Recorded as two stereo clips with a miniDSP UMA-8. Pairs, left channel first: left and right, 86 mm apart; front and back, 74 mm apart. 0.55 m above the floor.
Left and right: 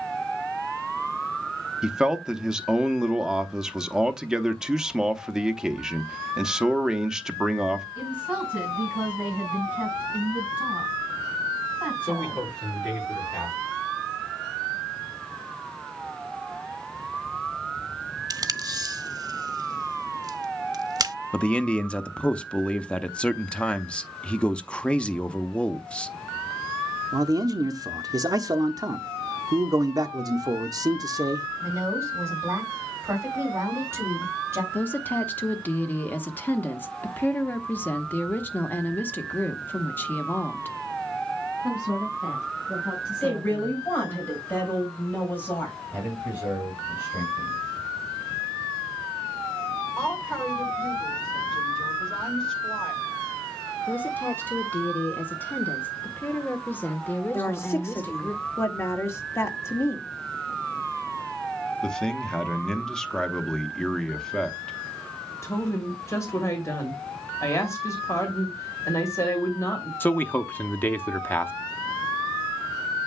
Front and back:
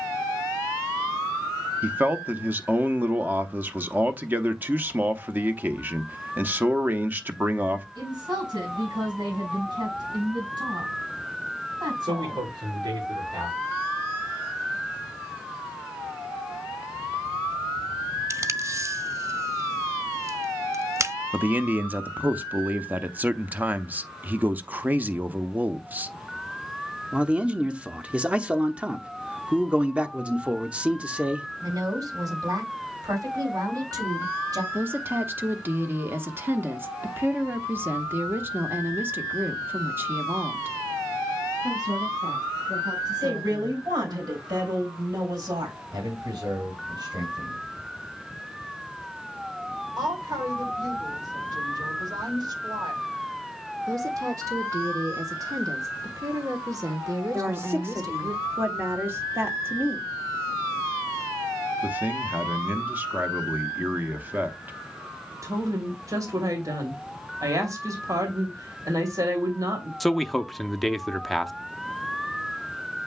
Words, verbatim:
He felt that his own little office was altogether too small for the occasion, and so arranged to bring off insulted because they had been kept in the dark. That's so all. We hope some days with the cat. But the Indians at the post believe that at certain times he goes crazy over wolves. While the engineer thought, his eyes fell on Tom, who, going backwards and forwards, seemed to say, the nose was a black, perfectly rounded tube. Those attached to a deity as attendants appear to represent the original animistic group from which he evolved. Some sort of pet that helped to They really him. wanted it, that old Noah's Ark. Heaven preserved and strengthened it. I'll carry the bugles, said Ginger, because I'm squire. Those attached to a deity as attendants appear to represent the original There are six of you. What matters that to me? The thing had an indescribably eerie effect. Told him just what I had done. I asked his pardon, and I said I would not. So we hoped in the days that are past.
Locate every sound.
1.8 s a man speaking: 165° right, 0.8 m
8.0 s a woman speaking: 165° right, 6 m
12.0 s a man speaking: 175° left, 6.5 m
18.3 s tape being pulled: 130° right, 0.5 m
21.3 s a man speaking: 150° left, 0.6 m
27.1 s a man speaking: 110° right, 0.9 m
31.6 s a woman speaking: 150° right, 4.5 m
34.7 s a woman speaking: 140° left, 1.1 m
41.6 s a woman speaking: 165° right, 5 m
43.2 s a woman speaking: 155° left, 4 m
45.9 s a man speaking: 165° right, 5.5 m
50.0 s a woman speaking: 170° left, 2 m
53.9 s a woman speaking: 155° left, 1.2 m
57.3 s a woman speaking: 140° left, 1.6 m
61.8 s a man speaking: 165° left, 1.0 m
65.4 s a woman speaking: 145° left, 2.5 m
70.0 s a man speaking: 90° left, 0.6 m